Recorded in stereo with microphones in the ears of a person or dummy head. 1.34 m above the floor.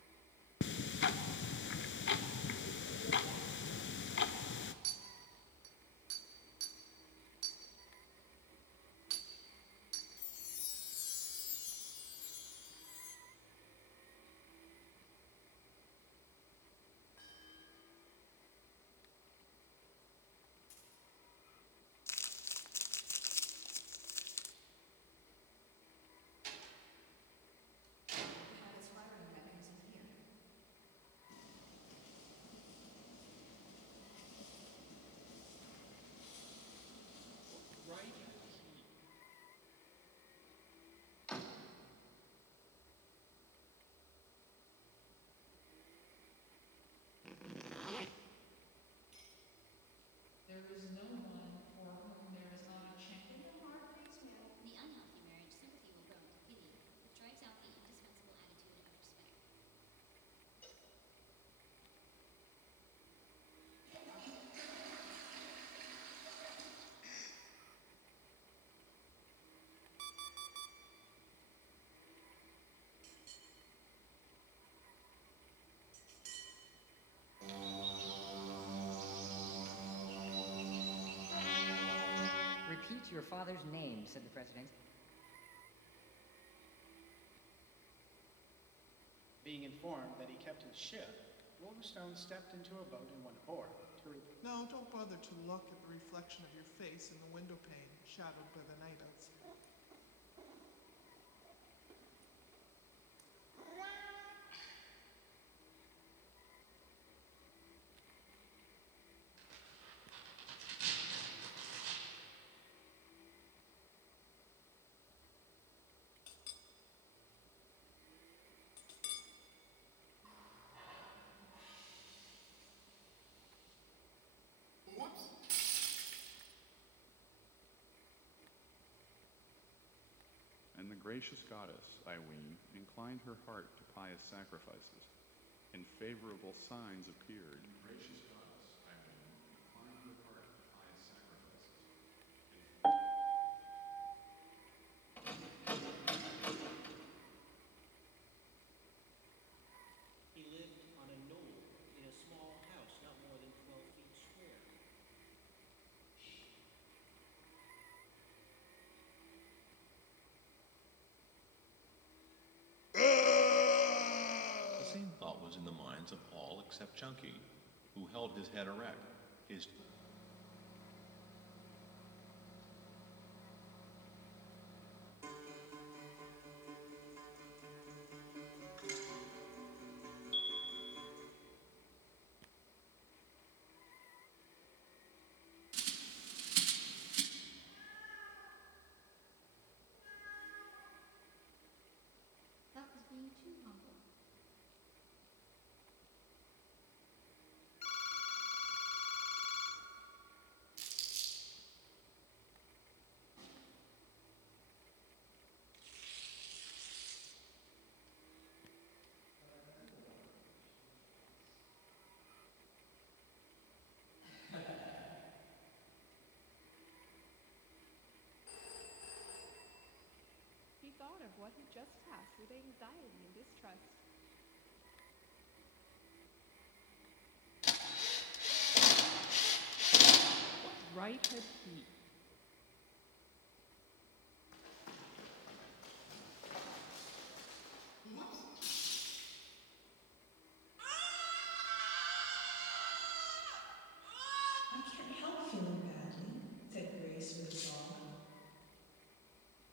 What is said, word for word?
Repeat your father's name, said the president. Being informed that he kept his ship, Wolverstone stepped into a boat and went aboard to re- No, don't bother to look at the reflection of your face in the window pane, shadowed by the night outside. And the gracious goddess, I ween, inclined her heart to pious sacrifices, and favorable signs appeared. And the gracious goddess, I ween, inclined her heart to pious sacrifices. He lived on a knoll in a small house not more than twelve feet square. In the minds of all except Chunky, who held his head erect, his That was being too humble. Thought of what had just passed with anxiety and distrust. What right had he? I can't help feeling badly, said Grace with a sob.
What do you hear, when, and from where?
0.6 s ticking: 50° left (ahead or behind), 0.5 m
4.8 s a clink: 75° right (ahead or behind), 2 m
10.2 s a chime: 65° left (ahead or behind), 1.4 m
17.2 s a chime: 15° left (ahead or behind), 6 m
20.7 s a dropped coin: 85° left, 8 m
22.1 s crumpling: 15° left (ahead or behind), 0.6 m
26.4 s a door slam: 50° right (ahead or behind), 3 m
28.5 s a woman speaking: 85° right, 9 m
31.3 s boiling: 80° left, 6.5 m
37.5 s a woman speaking: 40° right (ahead or behind), 3.5 m
41.3 s a door slam: 5° left (ahead or behind), 1.7 m
47.2 s a zipper: centre (ahead or behind), 0.7 m
49.1 s a clink: 5° right (ahead or behind), 5 m
50.5 s a woman speaking: 50° left (ahead or behind), 6 m
53.3 s a woman speaking: 85° left, 6 m
54.6 s a woman speaking: 65° right (ahead or behind), 3 m
60.6 s a cowbell: 10° left (ahead or behind), 2 m
63.9 s a toilet flushing: 50° right (ahead or behind), 4.5 m
67.0 s a cough: 50° left (ahead or behind), 1.5 m
70.0 s an alarm clock: 60° right (ahead or behind), 1.1 m
73.0 s a clink: 50° right (ahead or behind), 6.5 m
77.4 s a bird: 45° right (ahead or behind), 4.5 m
81.3 s a trumpet: 45° left (ahead or behind), 1.9 m
82.7 s a man speaking: 15° left (ahead or behind), 1.2 m
89.4 s a man speaking: 5° right (ahead or behind), 2.5 m
94.4 s a woman speaking: 75° left (ahead or behind), 1.1 m
99.4 s a cat meowing: 20° right (ahead or behind), 1.4 m
104.5 s cutlery clinking: 10° left (ahead or behind), 8.5 m
109.4 s tearing paper: 85° right, 6 m
116.3 s a clink: 55° left (ahead or behind), 1.2 m
120.2 s a running tap: 5° right (ahead or behind), 7 m
124.9 s breaking glass: 50° right (ahead or behind), 1.8 m
130.7 s a man speaking: 10° left (ahead or behind), 0.6 m
137.5 s a man speaking: 75° right (ahead or behind), 8 m
142.8 s a piano: centre (ahead or behind), 0.5 m
145.2 s a rattle: 10° left (ahead or behind), 3.5 m
150.3 s a man speaking: 40° right (ahead or behind), 2.5 m
156.2 s whispering: 55° left (ahead or behind), 4 m
162.9 s a shout: 45° left (ahead or behind), 0.8 m
164.8 s a man speaking: 5° right (ahead or behind), 1.9 m
169.8 s a microwave: 15° left (ahead or behind), 3.5 m
175.2 s a guitar: 10° right (ahead or behind), 1.5 m
180.3 s a chime: 5° left (ahead or behind), 0.5 m
185.7 s a bird: 80° right, 2.5 m
187.5 s a cat meowing: 45° left (ahead or behind), 10 m
192.7 s a woman speaking: 25° right (ahead or behind), 2.5 m
197.8 s a phone ringing: 35° left (ahead or behind), 1.1 m
200.8 s crumpling: 75° right (ahead or behind), 4.5 m
203.2 s a drawer: 20° right (ahead or behind), 7.5 m
205.7 s tearing paper: 55° right (ahead or behind), 1.3 m
209.4 s a man speaking: 25° left (ahead or behind), 7.5 m
214.2 s laughter: 80° left, 8 m
218.5 s a phone ringing: 80° left, 3 m
220.8 s a woman speaking: 10° right (ahead or behind), 0.8 m
227.6 s a drill: 40° left (ahead or behind), 2 m
230.6 s a woman speaking: 5° left (ahead or behind), 0.8 m
234.5 s running footsteps: 55° left (ahead or behind), 5 m; by 237.8 s 30° left (ahead or behind), 5 m
238.0 s breaking glass: 75° left (ahead or behind), 6 m
240.8 s a scream: 75° right (ahead or behind), 5.5 m
244.7 s a woman speaking: 50° left (ahead or behind), 6 m
247.5 s tape being pulled: 65° left (ahead or behind), 3.5 m